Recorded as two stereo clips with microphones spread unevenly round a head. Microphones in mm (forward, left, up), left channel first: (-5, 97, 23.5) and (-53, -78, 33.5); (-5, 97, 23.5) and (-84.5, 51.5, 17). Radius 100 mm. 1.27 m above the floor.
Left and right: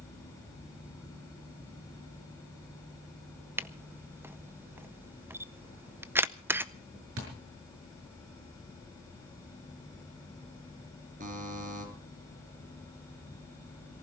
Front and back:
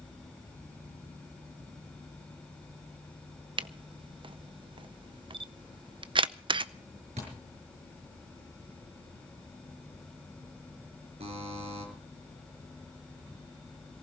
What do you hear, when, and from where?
3.6 s a camera shutter: 175° left, 0.6 m
7.2 s a thud: 105° right, 6 m
11.2 s a buzzer: 150° right, 4 m